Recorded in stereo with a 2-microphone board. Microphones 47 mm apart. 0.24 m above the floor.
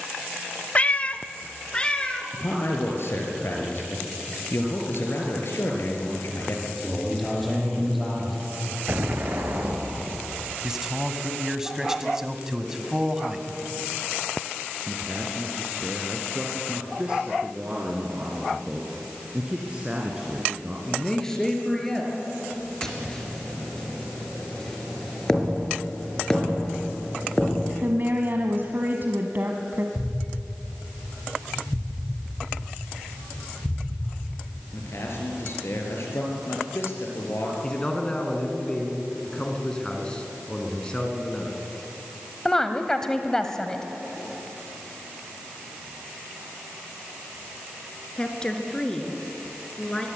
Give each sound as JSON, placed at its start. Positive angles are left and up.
{"t": 0.8, "sound": "a cat meowing", "side_deg": 30, "distance_m": 0.5}
{"t": 2.3, "sound": "a man speaking", "side_deg": 60, "distance_m": 4.0}
{"t": 6.8, "sound": "a man speaking", "side_deg": 0, "distance_m": 9.0}
{"t": 8.9, "sound": "an explosion", "side_deg": -45, "distance_m": 1.8}
{"t": 10.6, "sound": "a man speaking", "side_deg": -10, "distance_m": 2.0}
{"t": 14.9, "sound": "a man speaking", "side_deg": -25, "distance_m": 3.0}
{"t": 20.9, "sound": "a man speaking", "side_deg": 10, "distance_m": 4.5}
{"t": 22.8, "sound": "tapping", "side_deg": 10, "distance_m": 3.5}
{"t": 27.8, "sound": "a woman speaking", "side_deg": -50, "distance_m": 1.4}
{"t": 29.9, "sound": "an explosion", "side_deg": 20, "distance_m": 0.7}
{"t": 34.7, "sound": "a man speaking", "side_deg": 65, "distance_m": 5.0}
{"t": 37.6, "sound": "a man speaking", "side_deg": 20, "distance_m": 3.5}
{"t": 42.5, "sound": "a woman speaking", "side_deg": 15, "distance_m": 1.3}
{"t": 48.2, "sound": "a woman speaking", "side_deg": 15, "distance_m": 3.0}